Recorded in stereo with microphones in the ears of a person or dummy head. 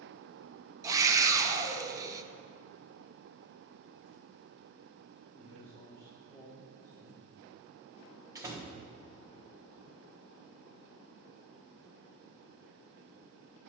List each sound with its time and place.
0.8 s a scream: 25° right (ahead or behind), 0.8 m
5.3 s a man speaking: 20° left (ahead or behind), 2 m
8.3 s a door slam: 15° right (ahead or behind), 1.2 m